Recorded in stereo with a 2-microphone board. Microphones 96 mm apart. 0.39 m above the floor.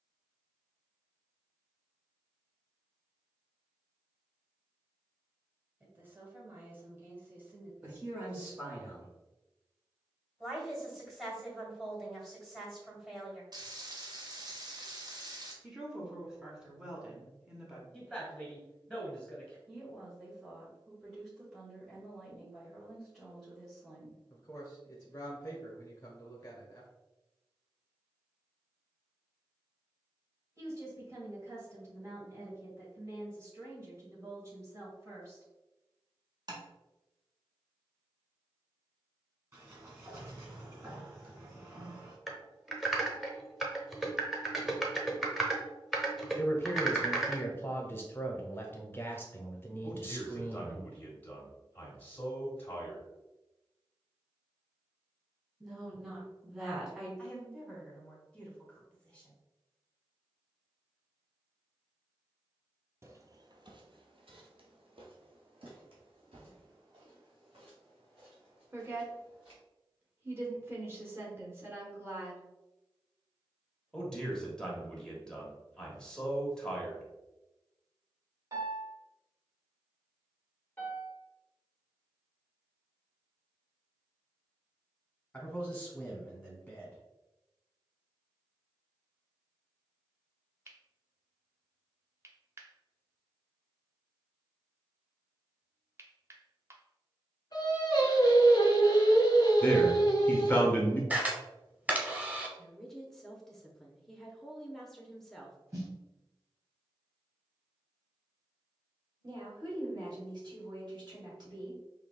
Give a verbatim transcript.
Here I'm Spino. Life is a successive unfolding of success from failure. He drove over with Arthur Weldon in the buggy. You fat lady, no one is gonna catch. He it was, they thought, who produced the thunder and the lightning by hurling stones with his sling. Of course, it's brown paper when you come to look at it after. He was just becoming accustomed to the mountain etiquette that commands a stranger to divulge himself first. There were periods when fear clogged his throat and left him gasping with the need oh, to tears scream. Have done what he had done. I am so tired. No, not that. I I have never heard a more beautiful composition. Forget. He didn't finish the sentence, and I'm glad. Oh dear, said Diamond what he had done. I am so tired. I propose a swim and then bed. There, he found a new... By rigid self-discipline, he had wholly mastered himself. Now, who do you imagine these two voyagers turned out to be?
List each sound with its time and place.
5.8 s a woman speaking: 20° right (ahead or behind), 1.3 m
7.8 s a man speaking: 15° right (ahead or behind), 1.3 m
10.4 s a woman speaking: centre (ahead or behind), 2 m
13.5 s frying: 50° right (ahead or behind), 0.9 m
15.6 s a woman speaking: 10° right (ahead or behind), 1.1 m
17.9 s a man speaking: 10° right (ahead or behind), 1.2 m
19.7 s a woman speaking: centre (ahead or behind), 1.4 m
24.3 s a man speaking: 25° left (ahead or behind), 0.9 m
30.6 s a woman speaking: 30° right (ahead or behind), 1.6 m
36.5 s tapping: 45° right (ahead or behind), 1.1 m
39.5 s a sliding door: 30° right (ahead or behind), 1.9 m
42.3 s typing on a keyboard: 5° right (ahead or behind), 0.8 m
46.4 s a man speaking: 25° left (ahead or behind), 0.8 m
49.8 s a man speaking: 20° left (ahead or behind), 1.7 m
55.6 s a woman speaking: 20° right (ahead or behind), 1.5 m
57.2 s a woman speaking: 10° left (ahead or behind), 1.3 m
63.0 s footsteps: 30° right (ahead or behind), 0.6 m; by 69.6 s 60° right (ahead or behind), 3.5 m
68.7 s a woman speaking: 25° right (ahead or behind), 1.1 m
73.9 s a man speaking: 10° left (ahead or behind), 1.3 m
78.5 s a piano: 40° right (ahead or behind), 1.1 m
80.8 s a piano: 15° left (ahead or behind), 1.3 m
85.3 s a man speaking: 10° left (ahead or behind), 1.3 m
90.7 s cutlery clinking: 30° right (ahead or behind), 0.6 m
97.5 s singing: 40° left (ahead or behind), 1.2 m
99.6 s a man speaking: 20° left (ahead or behind), 0.9 m
101.1 s a camera shutter: 15° right (ahead or behind), 0.8 m
102.6 s a woman speaking: 5° left (ahead or behind), 0.9 m
105.7 s a snare drum: 35° right (ahead or behind), 2 m
109.2 s a woman speaking: 50° right (ahead or behind), 2 m